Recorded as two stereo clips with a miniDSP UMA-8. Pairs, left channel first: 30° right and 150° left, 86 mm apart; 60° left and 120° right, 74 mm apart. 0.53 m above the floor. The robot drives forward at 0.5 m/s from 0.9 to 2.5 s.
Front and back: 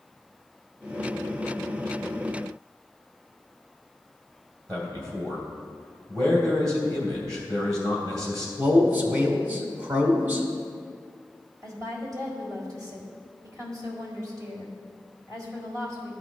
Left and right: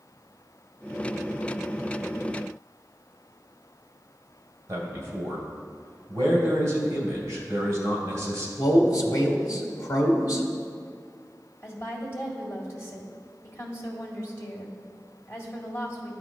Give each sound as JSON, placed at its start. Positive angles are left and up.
{"t": 4.7, "sound": "a man speaking", "azimuth_deg": -170, "distance_m": 2.5}
{"t": 8.6, "sound": "a man speaking", "azimuth_deg": 85, "distance_m": 1.3}
{"t": 11.6, "sound": "a woman speaking", "azimuth_deg": 105, "distance_m": 1.8}